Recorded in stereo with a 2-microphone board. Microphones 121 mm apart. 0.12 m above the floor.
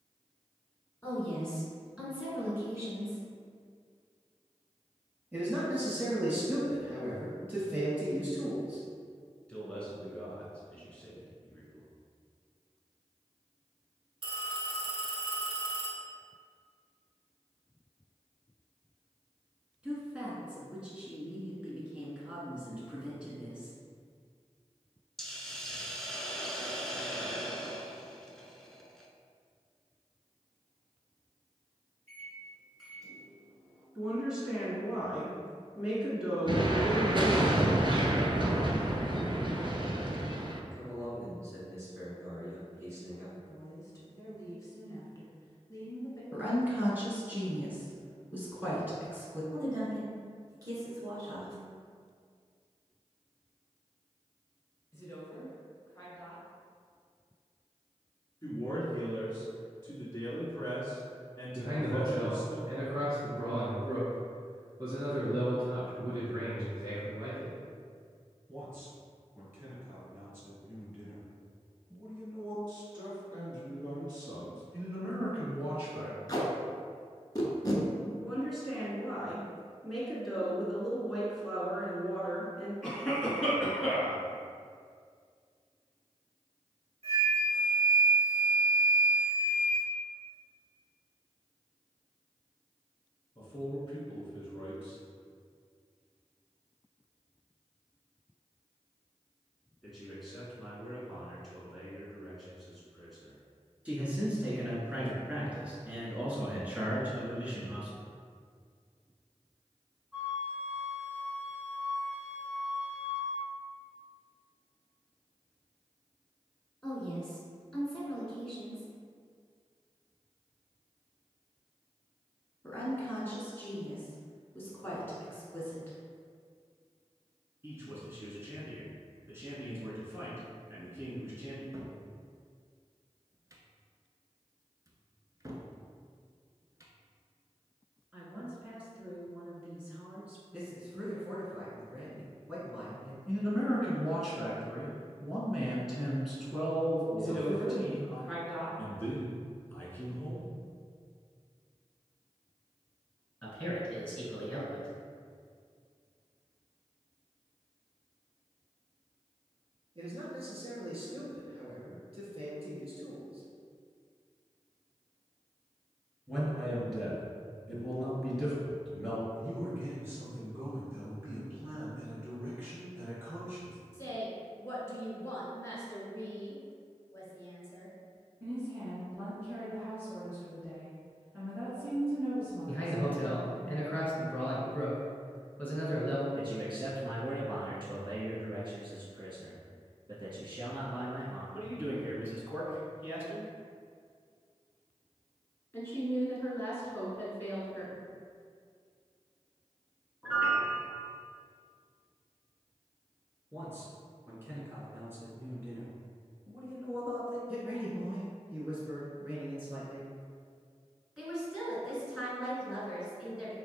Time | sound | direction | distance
1.0 | a woman speaking | 20° left (ahead or behind) | 1.5 m
5.3 | a man speaking | 15° right (ahead or behind) | 1.9 m
9.5 | a man speaking | 10° left (ahead or behind) | 1.1 m
14.2 | a phone ringing | 50° right (ahead or behind) | 1.0 m
19.8 | a woman speaking | 10° right (ahead or behind) | 1.1 m
25.2 | a hiss | 5° left (ahead or behind) | 0.5 m
32.1 | a microwave | 5° left (ahead or behind) | 1.1 m
34.0 | a woman speaking | 10° right (ahead or behind) | 1.6 m
36.5 | an explosion | 45° right (ahead or behind) | 0.5 m
40.7 | a man speaking | 25° right (ahead or behind) | 1.8 m
43.4 | a woman speaking | 30° left (ahead or behind) | 1.2 m
46.3 | a woman speaking | 15° right (ahead or behind) | 1.3 m
49.5 | a woman speaking | 30° right (ahead or behind) | 1.6 m
54.9 | a woman speaking | 25° left (ahead or behind) | 1.3 m
58.4 | a man speaking | 20° left (ahead or behind) | 1.7 m
61.5 | a man speaking | 35° right (ahead or behind) | 1.4 m
68.5 | a man speaking | 20° right (ahead or behind) | 1.6 m
72.7 | a man speaking | 40° right (ahead or behind) | 1.9 m
74.7 | a man speaking | 15° right (ahead or behind) | 1.7 m
76.3 | tape being pulled | 30° left (ahead or behind) | 0.7 m
78.2 | a woman speaking | centre (ahead or behind) | 1.3 m
82.8 | a cough | centre (ahead or behind) | 1.8 m
87.0 | a flute | 60° right (ahead or behind) | 1.3 m
93.3 | a man speaking | 25° left (ahead or behind) | 1.2 m
99.8 | a man speaking | centre (ahead or behind) | 1.4 m
103.8 | a man speaking | 10° right (ahead or behind) | 1.3 m
110.1 | a flute | 10° right (ahead or behind) | 1.5 m
116.8 | a woman speaking | 5° left (ahead or behind) | 1.6 m
122.6 | a woman speaking | 15° left (ahead or behind) | 1.2 m
127.6 | a man speaking | 20° right (ahead or behind) | 1.1 m
131.7 | a cupboard door | 30° right (ahead or behind) | 0.5 m
138.1 | a woman speaking | 10° right (ahead or behind) | 1.3 m
140.5 | a man speaking | 10° right (ahead or behind) | 1.2 m
143.3 | a man speaking | centre (ahead or behind) | 1.5 m
147.2 | a woman speaking | centre (ahead or behind) | 1.1 m
148.8 | a man speaking | 15° left (ahead or behind) | 1.1 m
153.4 | a man speaking | 10° left (ahead or behind) | 1.2 m
159.9 | a man speaking | 55° right (ahead or behind) | 1.7 m
166.3 | a man speaking | centre (ahead or behind) | 1.7 m
169.3 | a man speaking | 20° right (ahead or behind) | 1.9 m
173.9 | a woman speaking | 25° left (ahead or behind) | 1.1 m
178.4 | a woman speaking | 20° right (ahead or behind) | 1.7 m
182.7 | a man speaking | 15° left (ahead or behind) | 1.1 m
186.3 | a man speaking | 45° right (ahead or behind) | 2.0 m
191.5 | a man speaking | 20° right (ahead or behind) | 1.1 m
195.7 | a woman speaking | 20° left (ahead or behind) | 1.2 m
200.2 | a piano | 15° right (ahead or behind) | 0.9 m
203.5 | a man speaking | 20° right (ahead or behind) | 1.5 m
207.5 | a man speaking | 15° right (ahead or behind) | 1.9 m
211.2 | a woman speaking | 5° right (ahead or behind) | 1.7 m